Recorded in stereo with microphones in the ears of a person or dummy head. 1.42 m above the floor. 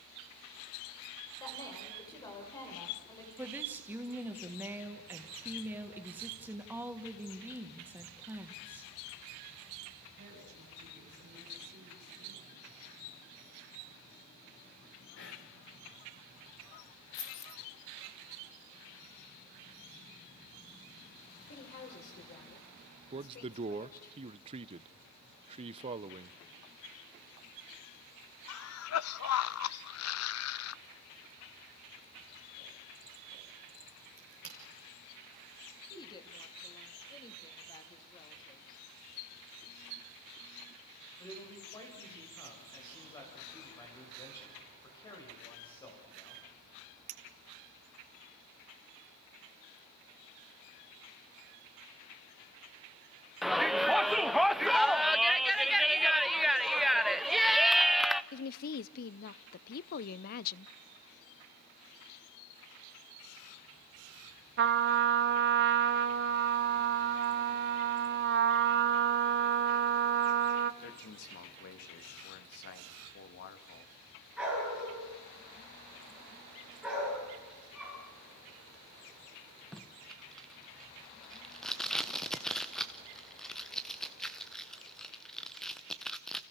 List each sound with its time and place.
1.4 s a woman speaking: 20° left (ahead or behind), 5.5 m
3.4 s a woman speaking: 10° right (ahead or behind), 2.5 m
10.1 s a woman speaking: 50° right (ahead or behind), 9.5 m
15.2 s whispering: 70° left (ahead or behind), 4 m
17.1 s keys jangling: 40° left (ahead or behind), 1.4 m
21.5 s a woman speaking: 50° left (ahead or behind), 5.5 m
23.1 s a man speaking: 30° right (ahead or behind), 0.7 m
28.5 s a cough: 85° left, 0.7 m
34.2 s a crack: 45° right (ahead or behind), 5.5 m
35.9 s a woman speaking: 25° left (ahead or behind), 2.5 m
41.2 s a man speaking: 20° left (ahead or behind), 6.5 m
47.1 s a clink: 45° right (ahead or behind), 0.8 m
53.4 s a shout: centre (ahead or behind), 0.6 m
58.3 s a woman speaking: 50° left (ahead or behind), 0.6 m
64.6 s a trumpet: 60° right (ahead or behind), 1.1 m
70.8 s a man speaking: 55° left (ahead or behind), 2 m
74.4 s a dog barking: 5° right (ahead or behind), 9.5 m
79.7 s tape being pulled: 5° left (ahead or behind), 1.0 m